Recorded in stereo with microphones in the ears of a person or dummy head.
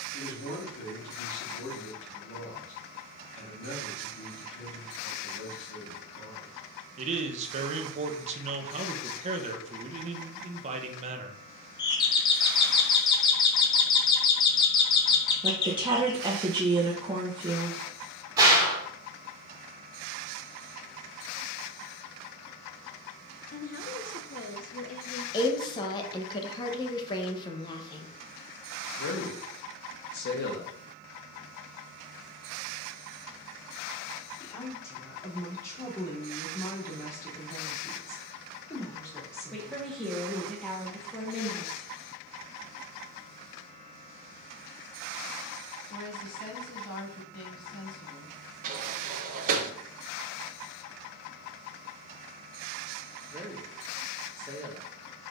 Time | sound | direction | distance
0.1 | a man speaking | 80° left | 2.5 m
7.0 | a man speaking | 35° right (ahead or behind) | 0.7 m
11.8 | a doorbell | 25° left (ahead or behind) | 0.6 m
15.4 | a woman speaking | 20° right (ahead or behind) | 0.7 m
18.4 | a gunshot | 20° right (ahead or behind) | 1.7 m
23.5 | a woman speaking | 40° left (ahead or behind) | 0.5 m
25.3 | a woman speaking | 30° left (ahead or behind) | 0.9 m
29.0 | a man speaking | 50° left (ahead or behind) | 1.0 m
34.4 | a woman speaking | 20° left (ahead or behind) | 2.5 m
39.5 | a woman speaking | centre (ahead or behind) | 1.2 m
45.9 | a woman speaking | 55° left (ahead or behind) | 1.9 m
48.6 | a sliding door | 40° right (ahead or behind) | 0.6 m
53.3 | a man speaking | 10° right (ahead or behind) | 0.7 m